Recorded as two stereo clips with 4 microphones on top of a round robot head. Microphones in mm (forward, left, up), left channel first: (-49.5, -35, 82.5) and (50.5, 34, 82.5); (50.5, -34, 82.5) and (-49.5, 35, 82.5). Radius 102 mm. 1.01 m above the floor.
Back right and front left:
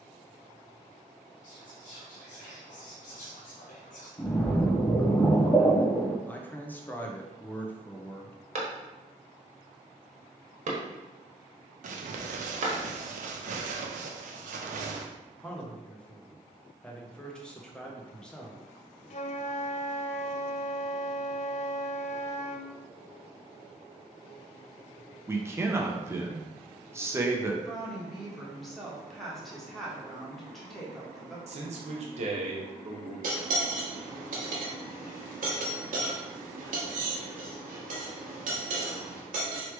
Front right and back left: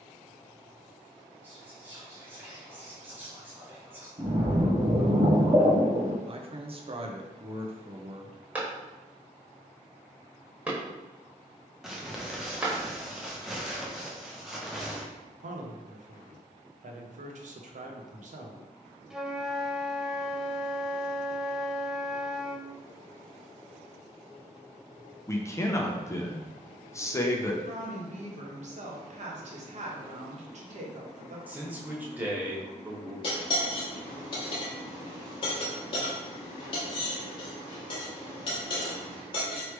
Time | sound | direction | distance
1.4 | whispering | 145° right | 0.8 m
4.2 | a splash | 155° left | 1.0 m
6.2 | a man speaking | 145° left | 0.8 m
8.6 | a clap | 70° left | 1.2 m
11.8 | crumpling | 60° left | 0.5 m
15.4 | a man speaking | 130° left | 0.8 m
19.1 | a flute | 130° right | 0.5 m
25.3 | a man speaking | 5° right | 0.8 m
27.6 | a woman speaking | 125° left | 1.4 m
31.5 | a man speaking | 70° left | 1.2 m
33.2 | cutlery clinking | 15° left | 1.0 m